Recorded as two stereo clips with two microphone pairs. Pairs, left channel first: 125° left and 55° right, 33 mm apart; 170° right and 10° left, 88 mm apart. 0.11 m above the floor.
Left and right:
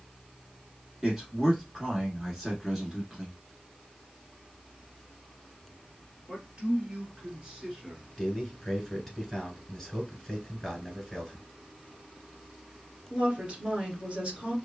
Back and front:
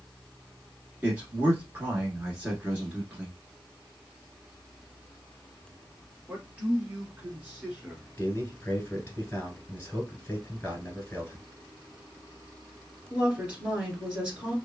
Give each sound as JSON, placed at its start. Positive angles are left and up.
{"t": 1.0, "sound": "a man speaking", "azimuth_deg": 20, "distance_m": 1.1}
{"t": 6.3, "sound": "a man speaking", "azimuth_deg": -40, "distance_m": 1.4}
{"t": 8.2, "sound": "a man speaking", "azimuth_deg": -175, "distance_m": 1.3}
{"t": 13.1, "sound": "a woman speaking", "azimuth_deg": -55, "distance_m": 1.6}